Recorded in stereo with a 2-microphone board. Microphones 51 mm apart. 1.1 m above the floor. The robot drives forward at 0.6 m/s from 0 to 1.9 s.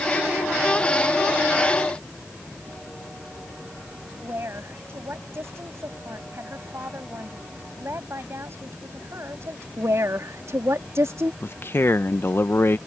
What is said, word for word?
Where, to what distance apart had her father wandered, led by doubts which with her to... Where, to what distance... With care and deliberation.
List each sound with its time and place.
4.2 s a woman speaking: 60° right (ahead or behind)
9.8 s a woman speaking: 80° right
11.4 s a man speaking: 55° left (ahead or behind)